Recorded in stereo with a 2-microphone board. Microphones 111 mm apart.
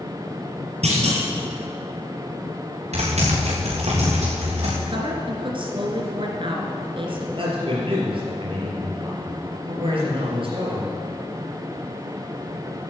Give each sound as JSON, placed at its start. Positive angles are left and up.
{"t": 0.8, "sound": "a clunk", "side_deg": -70, "distance_m": 4.5}
{"t": 2.9, "sound": "typing on a keyboard", "side_deg": -75, "distance_m": 5.5}
{"t": 4.9, "sound": "a woman speaking", "side_deg": -50, "distance_m": 3.0}
{"t": 7.4, "sound": "a man speaking", "side_deg": -55, "distance_m": 4.0}